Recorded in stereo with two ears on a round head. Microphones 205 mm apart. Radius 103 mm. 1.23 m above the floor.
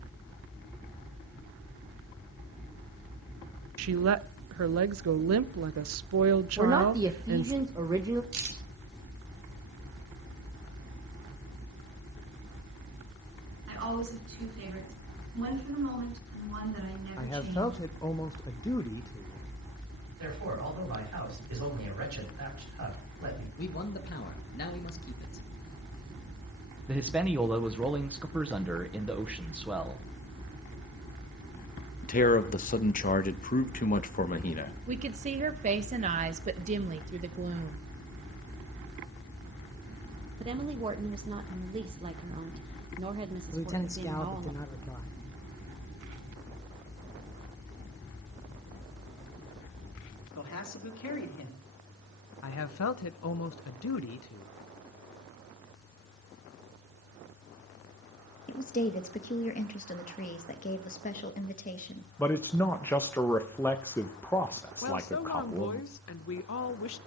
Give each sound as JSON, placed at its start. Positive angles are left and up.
{"t": 3.8, "sound": "a woman speaking", "side_deg": -70, "distance_m": 0.5}
{"t": 6.6, "sound": "a man speaking", "side_deg": -15, "distance_m": 0.9}
{"t": 8.3, "sound": "a crack", "side_deg": -50, "distance_m": 6.5}
{"t": 13.7, "sound": "a woman speaking", "side_deg": -60, "distance_m": 9.5}
{"t": 17.2, "sound": "a man speaking", "side_deg": 15, "distance_m": 0.6}
{"t": 20.2, "sound": "a man speaking", "side_deg": -85, "distance_m": 10.0}
{"t": 23.6, "sound": "a man speaking", "side_deg": 40, "distance_m": 1.5}
{"t": 26.9, "sound": "a man speaking", "side_deg": -5, "distance_m": 0.9}
{"t": 32.0, "sound": "a man speaking", "side_deg": 40, "distance_m": 0.9}
{"t": 34.9, "sound": "a woman speaking", "side_deg": -30, "distance_m": 0.8}
{"t": 40.4, "sound": "a woman speaking", "side_deg": -25, "distance_m": 0.8}
{"t": 43.5, "sound": "a man speaking", "side_deg": 15, "distance_m": 0.8}
{"t": 50.4, "sound": "a man speaking", "side_deg": 75, "distance_m": 2.5}
{"t": 52.4, "sound": "a man speaking", "side_deg": 70, "distance_m": 0.6}
{"t": 58.5, "sound": "a woman speaking", "side_deg": 35, "distance_m": 1.4}
{"t": 62.2, "sound": "a man speaking", "side_deg": 10, "distance_m": 0.8}
{"t": 64.8, "sound": "a woman speaking", "side_deg": 60, "distance_m": 0.7}